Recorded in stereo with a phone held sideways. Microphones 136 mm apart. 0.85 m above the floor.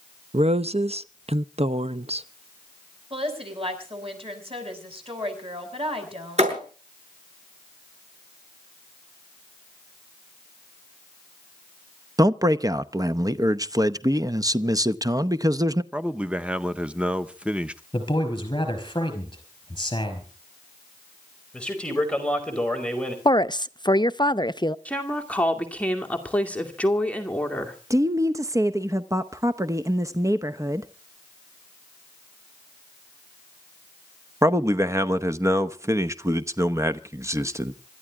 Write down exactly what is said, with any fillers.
Roses and Thorns. Felicity likes the winter and so does the story girl, but I don't. Don't break out, Blamley, urged Fledgeby in a submissive tone, because there's no... Probably the Hamlet has now finished. The boy was rather frightened and sang. Mister Tebrick unlocked the door and they went... Horace, for your father, if you like. Shamrock Hall became a place of joy and order. Do you mean to say that you have bought property in this neighborhood? Probably the Hamlet has now finished with its nomadic existence.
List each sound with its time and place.
0.3 s a woman speaking: 50° right (ahead or behind), 0.5 m
3.1 s a woman speaking: 45° right (ahead or behind), 6 m
6.4 s a thud: 55° right (ahead or behind), 7 m
12.2 s a man speaking: 25° right (ahead or behind), 0.7 m
15.9 s a man speaking: 10° right (ahead or behind), 0.8 m
17.9 s a man speaking: 35° left (ahead or behind), 5 m
21.5 s a man speaking: 10° left (ahead or behind), 5 m
23.2 s a woman speaking: 30° left (ahead or behind), 0.5 m
24.9 s a woman speaking: 10° left (ahead or behind), 2.5 m
27.9 s a woman speaking: 20° right (ahead or behind), 0.7 m
34.4 s a man speaking: 20° right (ahead or behind), 0.9 m